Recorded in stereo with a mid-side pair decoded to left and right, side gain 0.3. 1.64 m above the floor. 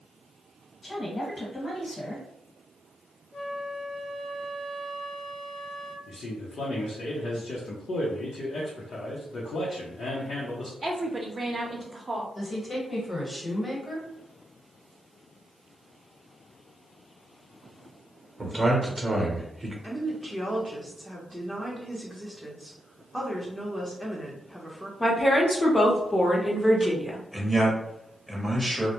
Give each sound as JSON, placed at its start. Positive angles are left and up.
{"t": 0.8, "sound": "a woman speaking", "azimuth_deg": 35, "distance_m": 1.3}
{"t": 3.3, "sound": "a flute", "azimuth_deg": 50, "distance_m": 0.8}
{"t": 6.1, "sound": "a man speaking", "azimuth_deg": 70, "distance_m": 0.6}
{"t": 10.8, "sound": "a woman speaking", "azimuth_deg": -40, "distance_m": 0.8}
{"t": 12.3, "sound": "a woman speaking", "azimuth_deg": 35, "distance_m": 1.2}
{"t": 18.4, "sound": "a man speaking", "azimuth_deg": -30, "distance_m": 0.9}
{"t": 19.8, "sound": "a woman speaking", "azimuth_deg": -10, "distance_m": 0.8}
{"t": 25.0, "sound": "a woman speaking", "azimuth_deg": 25, "distance_m": 0.9}
{"t": 27.3, "sound": "a man speaking", "azimuth_deg": 15, "distance_m": 0.9}